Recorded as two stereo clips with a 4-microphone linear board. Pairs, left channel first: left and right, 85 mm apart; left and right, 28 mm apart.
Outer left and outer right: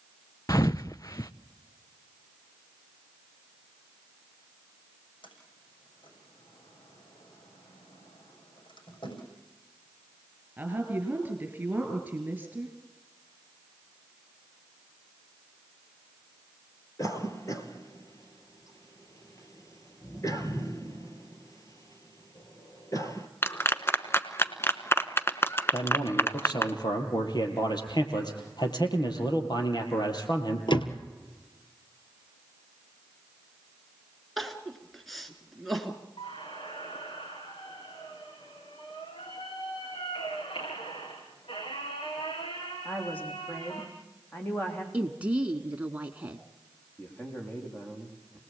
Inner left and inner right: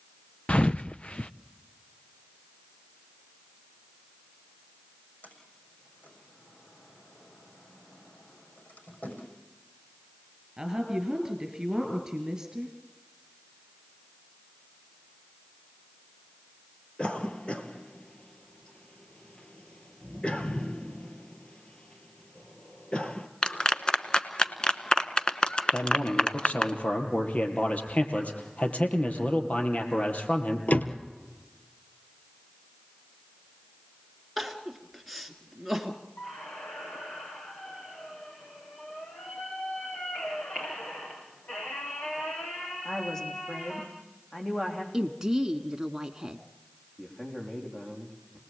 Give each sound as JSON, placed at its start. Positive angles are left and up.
{"t": 0.5, "sound": "a thud", "side_deg": 40, "distance_m": 0.7}
{"t": 5.2, "sound": "a sliding door", "side_deg": 70, "distance_m": 7.0}
{"t": 10.6, "sound": "a woman speaking", "side_deg": -20, "distance_m": 2.5}
{"t": 17.0, "sound": "a cough", "side_deg": 40, "distance_m": 2.5}
{"t": 23.4, "sound": "a clap", "side_deg": 30, "distance_m": 1.1}
{"t": 25.7, "sound": "a man speaking", "side_deg": 55, "distance_m": 4.0}
{"t": 30.7, "sound": "a door slam", "side_deg": 65, "distance_m": 1.9}
{"t": 34.4, "sound": "crying", "side_deg": 0, "distance_m": 2.0}
{"t": 36.2, "sound": "a squeak", "side_deg": 80, "distance_m": 5.5}
{"t": 42.9, "sound": "a woman speaking", "side_deg": 20, "distance_m": 6.0}
{"t": 44.9, "sound": "a woman speaking", "side_deg": -15, "distance_m": 1.2}
{"t": 47.0, "sound": "a man speaking", "side_deg": 20, "distance_m": 7.0}